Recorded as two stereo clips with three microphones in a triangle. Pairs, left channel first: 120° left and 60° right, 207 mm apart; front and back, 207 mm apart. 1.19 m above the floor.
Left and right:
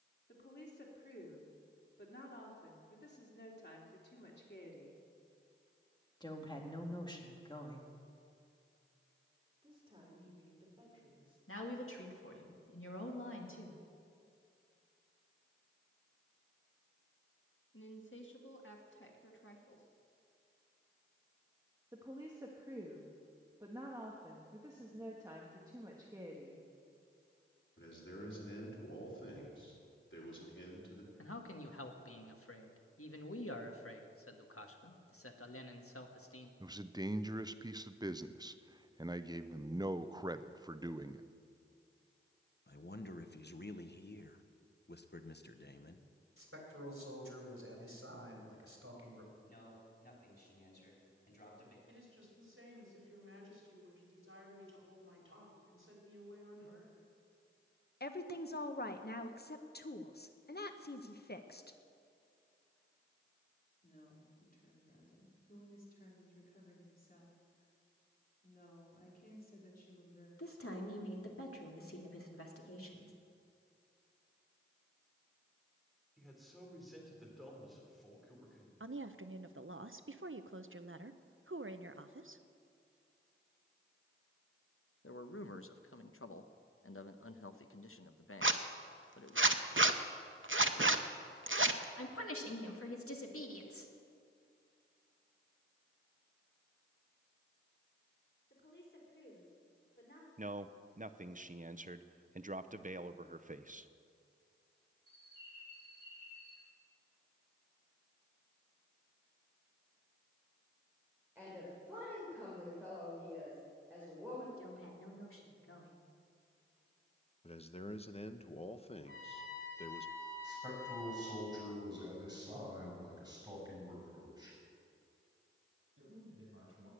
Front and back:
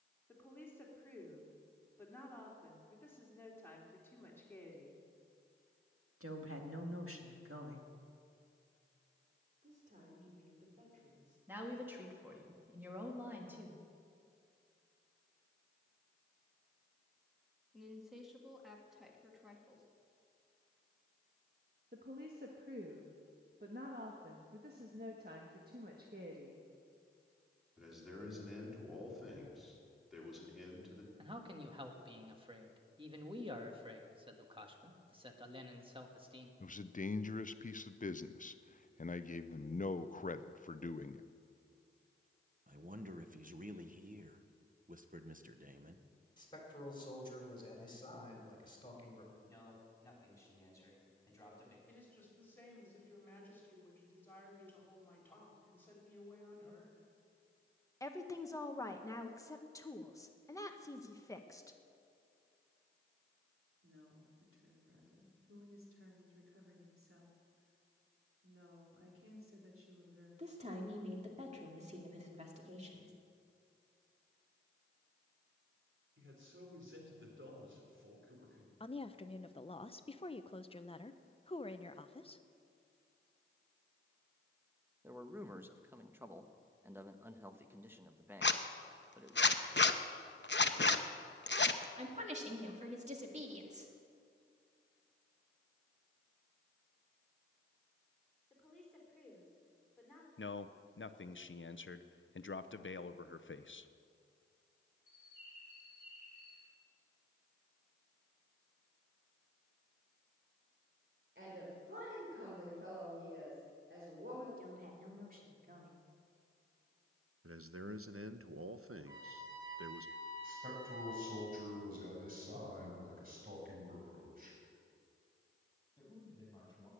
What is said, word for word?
The police approve, but not often, for this is no time for too much gaiety. Job had no notion of going. This time he named the veterans. Now we've a treat for you, in your own line, too. An insatiable appetite for trifles. The police approve, but not often, for this is no time for too much gaiety. But as there is an end to all things, there was an end to the... And how can you help being afraid? Even we are afraid, said Lukashka, to set Olenin's self-esteem. It was a dangerous piece of business, and I gave him no credit for doing it. I wonder if he's really here, whispered Mister Damon. The spectral soldier was at his side like a stalking robot. No, nothing, she answered, and dropped a bit. It is just the same as if your majesty were to desire me to hold my tongue and send me away unheard. Everything's all right now except tools, and that's easy fixed. No, returned Brandon, feeling his turn and recovering himself. No, I came and said that you were very... This time he made the veteran the scene of his investigations. He had so resented the dullness of folk who were... Com- On the afternoon of the loss, before you closed your letter, who were in your office? There were rumors of coming trouble and of an unhealthy condition of the bank, but it was... I'm punishing him for his disobedience. The police approve, but not... No, nothing, she answered, and dropped a veil over her face. And a fine comely fellow he is, as a woman... Job had no notion of going. But as there is an end to all things, there was... Spectral soldier was at his side like a stalking reproach. It wouldn't have been much more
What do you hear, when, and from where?
0.3 s a woman speaking: 80° left, 2.5 m
6.2 s a woman speaking: 170° right, 1.9 m
9.6 s a woman speaking: 125° right, 4.5 m
11.5 s a woman speaking: 100° left, 2.5 m
17.7 s a woman speaking: 90° left, 2 m
21.9 s a woman speaking: 135° right, 1.3 m
27.8 s a man speaking: 90° left, 4 m
31.2 s a man speaking: 115° left, 1.5 m
36.6 s a man speaking: straight ahead, 0.6 m
42.7 s a man speaking: 140° left, 0.9 m
46.4 s a man speaking: 70° right, 4 m
49.5 s a man speaking: 75° left, 4 m
51.9 s a woman speaking: 80° right, 5 m
58.0 s a woman speaking: 75° left, 0.8 m
63.8 s a woman speaking: 165° left, 3.5 m
70.4 s a woman speaking: 120° left, 2.5 m
76.2 s a man speaking: 150° right, 3.5 m
78.8 s a woman speaking: 65° right, 0.7 m
85.0 s a man speaking: 100° left, 0.8 m
88.4 s a zipper: 35° right, 0.8 m
92.0 s a woman speaking: 125° left, 2.0 m
98.5 s a woman speaking: 85° left, 4 m
100.4 s a man speaking: 10° right, 0.7 m
105.1 s a bird: 55° left, 2 m
111.3 s a woman speaking: 140° right, 4 m
114.6 s a woman speaking: 130° left, 2.5 m
117.4 s a man speaking: straight behind, 0.7 m
119.1 s a trumpet: 105° right, 4 m
120.4 s a man speaking: 130° right, 6.5 m
126.0 s a man speaking: 70° right, 6.5 m